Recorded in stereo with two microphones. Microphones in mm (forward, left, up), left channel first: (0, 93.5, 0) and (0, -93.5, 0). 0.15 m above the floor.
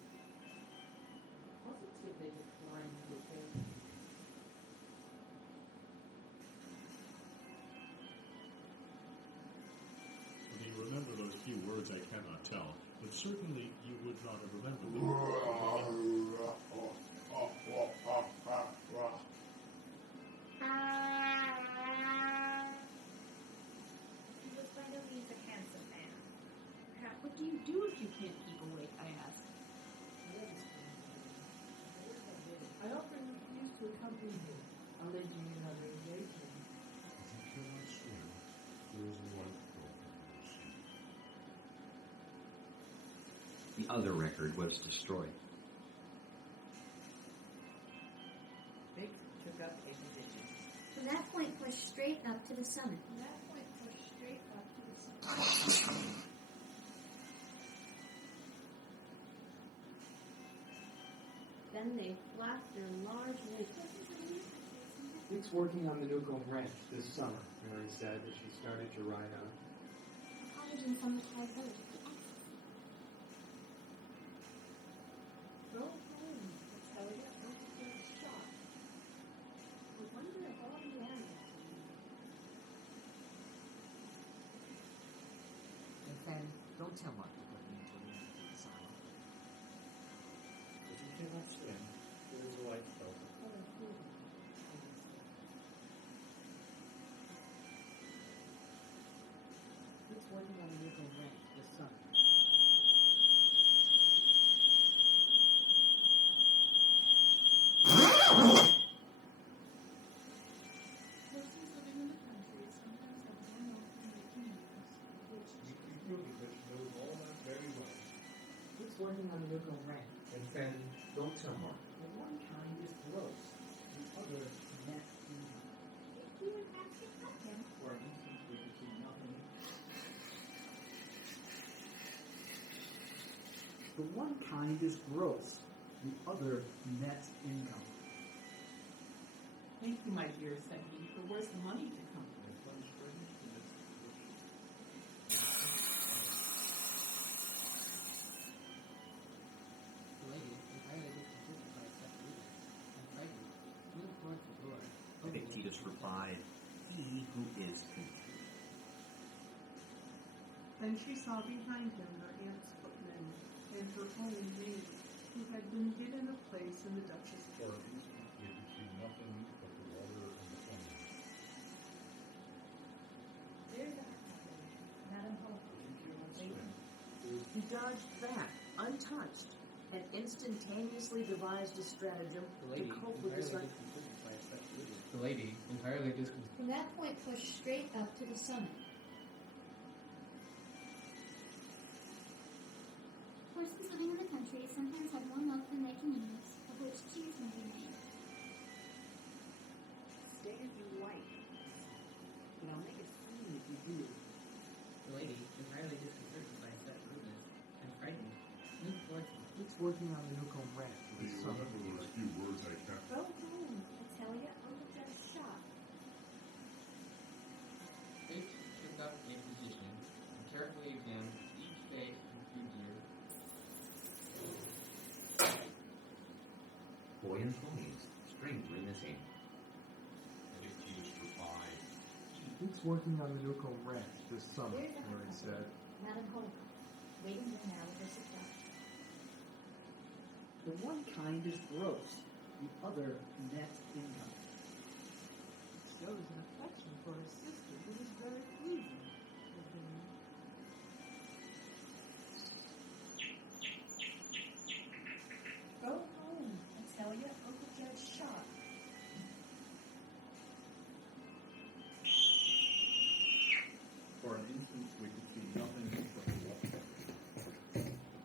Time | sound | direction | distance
1.4 | a woman speaking | 75° right (ahead or behind) | 5.5 m
3.5 | a cupboard door | 45° right (ahead or behind) | 0.6 m
10.5 | a man speaking | 35° left (ahead or behind) | 1.4 m
14.8 | laughter | 20° right (ahead or behind) | 1.8 m
20.6 | a trumpet | 70° right (ahead or behind) | 1.7 m
24.4 | a woman speaking | 65° right (ahead or behind) | 3 m
27.2 | a woman speaking | 5° right (ahead or behind) | 1.2 m
30.2 | a man speaking | 65° right (ahead or behind) | 5.5 m
32.8 | a woman speaking | 60° right (ahead or behind) | 4.5 m
37.2 | a man speaking | 50° right (ahead or behind) | 3 m
43.8 | a man speaking | 10° right (ahead or behind) | 1.4 m
49.0 | a man speaking | 10° left (ahead or behind) | 2.5 m
51.0 | a woman speaking | 55° right (ahead or behind) | 1.7 m
53.1 | a woman speaking | 60° right (ahead or behind) | 2.5 m
55.2 | a sneeze | 20° right (ahead or behind) | 1.1 m
61.7 | a woman speaking | 45° right (ahead or behind) | 2.0 m
63.8 | a woman speaking | 70° right (ahead or behind) | 4.5 m
65.3 | a man speaking | 50° right (ahead or behind) | 6 m
70.4 | a woman speaking | 25° left (ahead or behind) | 1.3 m
75.7 | a woman speaking | 75° right (ahead or behind) | 3.5 m
80.0 | a woman speaking | 75° right (ahead or behind) | 4.5 m
86.0 | a man speaking | 20° right (ahead or behind) | 1.0 m
90.9 | a man speaking | 60° right (ahead or behind) | 3 m
93.4 | a woman speaking | 70° right (ahead or behind) | 4 m
100.1 | a man speaking | 40° left (ahead or behind) | 2 m
102.1 | a fire alarm | 65° right (ahead or behind) | 4.5 m
107.8 | a zipper | 20° right (ahead or behind) | 1.0 m
111.3 | a woman speaking | 70° right (ahead or behind) | 4 m
115.6 | a man speaking | 45° right (ahead or behind) | 6 m
118.8 | a man speaking | 50° right (ahead or behind) | 4.5 m
120.3 | a man speaking | 75° right (ahead or behind) | 6.5 m
122.0 | a man speaking | 65° right (ahead or behind) | 4 m
126.2 | a woman speaking | 20° right (ahead or behind) | 2 m
127.8 | a man speaking | 60° right (ahead or behind) | 5 m
129.5 | tearing paper | 45° right (ahead or behind) | 5 m
134.0 | a man speaking | 20° right (ahead or behind) | 1.9 m
139.8 | a woman speaking | 75° right (ahead or behind) | 4.5 m
142.4 | a man speaking | 45° left (ahead or behind) | 2 m
145.3 | a hiss | 50° right (ahead or behind) | 1.1 m
150.2 | a man speaking | 30° right (ahead or behind) | 1.2 m
155.2 | a man speaking | 10° right (ahead or behind) | 1.6 m
160.8 | a woman speaking | 20° right (ahead or behind) | 2 m
167.6 | a man speaking | 55° left (ahead or behind) | 3 m
173.7 | a woman speaking | 75° right (ahead or behind) | 6 m
175.7 | a man speaking | 50° right (ahead or behind) | 3.5 m
177.5 | a woman speaking | 20° right (ahead or behind) | 1.3 m
182.6 | a man speaking | 35° left (ahead or behind) | 2.0 m
185.1 | a man speaking | 5° right (ahead or behind) | 2.5 m
186.6 | a woman speaking | 50° right (ahead or behind) | 3 m
193.6 | a woman speaking | 30° right (ahead or behind) | 1.8 m
200.2 | a woman speaking | 45° left (ahead or behind) | 2.0 m
205.1 | a man speaking | 70° left (ahead or behind) | 3.5 m
209.6 | a man speaking | 15° right (ahead or behind) | 1.2 m
211.1 | a man speaking | 55° right (ahead or behind) | 4.5 m
213.1 | a woman speaking | 65° right (ahead or behind) | 3 m
218.3 | a man speaking | 30° left (ahead or behind) | 2.5 m
223.3 | keys jangling | 80° right | 4.5 m
227.2 | a man speaking | 60° right (ahead or behind) | 3 m
230.5 | a man speaking | 35° right (ahead or behind) | 4.5 m
232.6 | a man speaking | 20° right (ahead or behind) | 1.3 m
234.7 | a woman speaking | 45° right (ahead or behind) | 5 m
240.7 | a man speaking | 5° right (ahead or behind) | 2.5 m
245.8 | a woman speaking | 20° left (ahead or behind) | 1.3 m
252.3 | a bird | 80° right | 3.5 m
255.8 | a woman speaking | 55° right (ahead or behind) | 3 m
259.1 | a snare drum | 40° right (ahead or behind) | 4 m
262.0 | a scream | 60° right (ahead or behind) | 3 m
264.2 | a man speaking | 15° left (ahead or behind) | 2.5 m
265.6 | running footsteps | 75° left (ahead or behind) | 0.9 m